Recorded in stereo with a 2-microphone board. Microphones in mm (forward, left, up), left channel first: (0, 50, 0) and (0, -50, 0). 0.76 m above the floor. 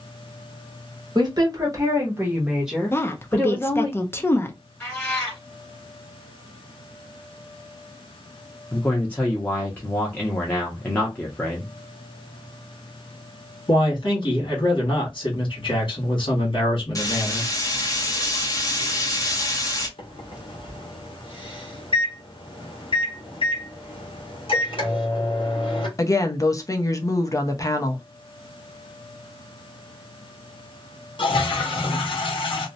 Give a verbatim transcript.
We've been preparing for you, Major. That would be expecting only... too much. I'm going to tell you why I can walk anywhere now and not be afraid. Why, thank ye, I'd rather not, said Mister Jackson with some embarrassment of manner. Again, those fingers moved on the panel.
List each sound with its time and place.
1.1 s a woman speaking: 45° right (ahead or behind), 1.3 m; by 3.9 s 25° left (ahead or behind), 1.3 m
2.9 s a woman speaking: 25° left (ahead or behind), 0.5 m
4.8 s a cat meowing: 20° left (ahead or behind), 1.3 m
8.7 s a man speaking: 15° left (ahead or behind), 0.7 m
13.7 s a man speaking: 55° left (ahead or behind), 1.5 m
16.9 s frying: 35° left (ahead or behind), 0.8 m
20.0 s a microwave: 55° left (ahead or behind), 1.3 m
26.0 s a woman speaking: 35° left (ahead or behind), 0.5 m
31.2 s a toilet flushing: 55° left (ahead or behind), 1.1 m